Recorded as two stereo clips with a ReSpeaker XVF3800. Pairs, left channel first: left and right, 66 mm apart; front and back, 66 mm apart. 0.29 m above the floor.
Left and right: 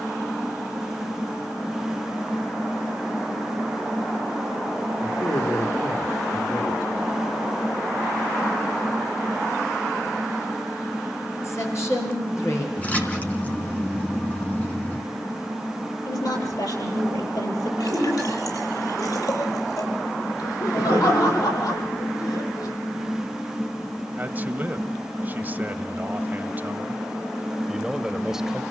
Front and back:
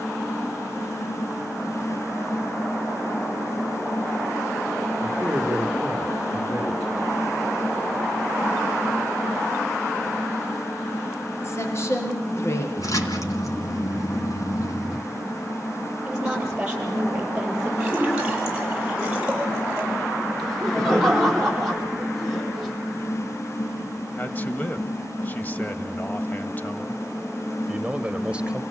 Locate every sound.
5.0 s a man speaking: 100° left, 5 m
11.4 s a woman speaking: 45° left, 6.5 m
12.8 s a splash: 25° left, 3.5 m
16.1 s a woman speaking: 105° left, 9 m
17.8 s a splash: 105° left, 8.5 m
20.4 s laughter: 95° left, 9.5 m
24.2 s a man speaking: 45° right, 1.3 m
27.7 s a man speaking: 155° right, 0.9 m